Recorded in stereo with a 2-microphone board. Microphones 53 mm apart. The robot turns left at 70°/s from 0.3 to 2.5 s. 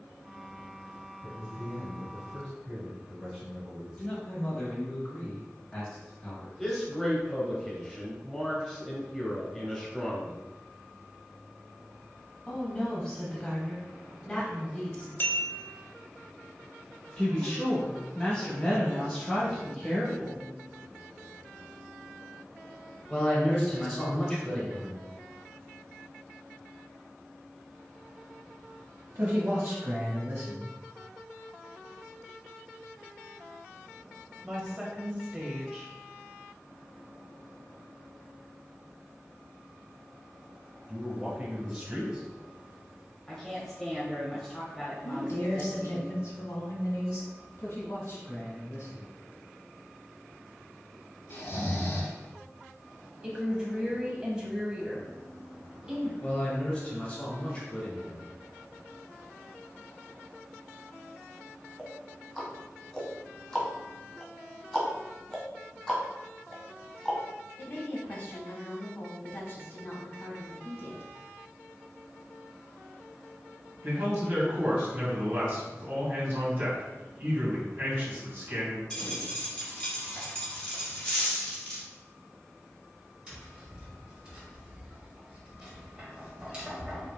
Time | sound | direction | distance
1.2 | a man speaking | 85° left | 1.4 m
4.0 | a man speaking | 15° left (ahead or behind) | 1.8 m
6.6 | a man speaking | 5° left (ahead or behind) | 1.1 m
12.5 | a woman speaking | 20° left (ahead or behind) | 1.4 m
15.2 | a bell | 40° left (ahead or behind) | 0.8 m
17.2 | a woman speaking | 10° left (ahead or behind) | 1.3 m
23.1 | a man speaking | 15° left (ahead or behind) | 1.2 m
29.1 | a man speaking | 50° right (ahead or behind) | 1.3 m
34.4 | a woman speaking | 20° right (ahead or behind) | 0.9 m
40.9 | a man speaking | 15° right (ahead or behind) | 1.5 m
43.3 | a woman speaking | 10° left (ahead or behind) | 1.4 m
45.0 | a woman speaking | 60° left (ahead or behind) | 1.9 m
47.6 | a man speaking | 55° left (ahead or behind) | 1.8 m
51.3 | snoring | 50° left (ahead or behind) | 0.8 m
53.2 | a woman speaking | 15° right (ahead or behind) | 1.3 m
56.2 | a man speaking | 25° left (ahead or behind) | 1.2 m
61.8 | ticking | 10° left (ahead or behind) | 1.3 m
67.6 | a woman speaking | 50° left (ahead or behind) | 1.7 m
73.8 | a man speaking | 45° right (ahead or behind) | 1.9 m
78.9 | a dropped coin | 20° left (ahead or behind) | 1.8 m
83.3 | tapping | 20° right (ahead or behind) | 1.4 m